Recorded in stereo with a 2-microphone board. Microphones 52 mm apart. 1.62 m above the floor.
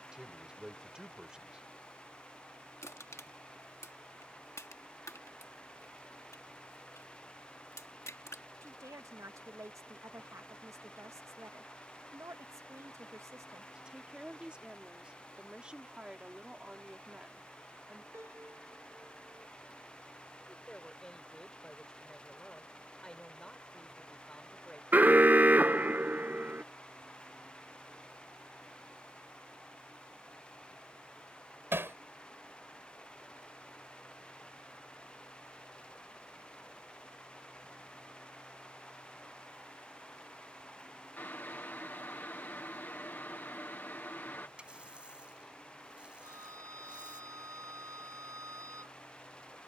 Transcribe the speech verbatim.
Table is great for two persons. He dared not relate the other half of Mister Ghost's letter, nor explain to her sister. To take care of these animals, the merchant hired a little army of men. And if there were any gauge by which to measure love, I know not who would be found to break.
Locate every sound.
0.1 s a man speaking: 15° right (ahead or behind)
2.8 s crushing: 65° left (ahead or behind)
8.6 s a woman speaking: 75° right (ahead or behind)
13.8 s a woman speaking: 20° right (ahead or behind)
18.1 s a piano: 70° right (ahead or behind)
20.5 s a woman speaking: 10° left (ahead or behind)
24.9 s an alarm: 30° right (ahead or behind)
31.7 s hammering: 50° right (ahead or behind)
41.2 s boiling: 35° left (ahead or behind)
44.6 s a running tap: 20° right (ahead or behind)
46.2 s a violin: 85° right